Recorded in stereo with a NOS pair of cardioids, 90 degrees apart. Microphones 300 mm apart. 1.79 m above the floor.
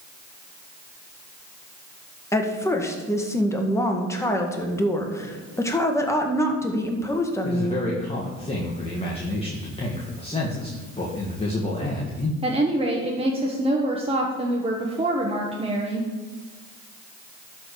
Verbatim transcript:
At first, this seemed a long trial to endure, a trial that ought not to be imposed on me. It is a very common thing for the imagination to paint from the senses, both in the visible and in... At any rate, it makes us no worse off than we were before, remarked Mary.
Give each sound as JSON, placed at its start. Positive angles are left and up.
{"t": 2.3, "sound": "a woman speaking", "azimuth_deg": 10, "distance_m": 1.7}
{"t": 7.4, "sound": "a man speaking", "azimuth_deg": 20, "distance_m": 1.8}
{"t": 12.4, "sound": "a woman speaking", "azimuth_deg": -20, "distance_m": 1.3}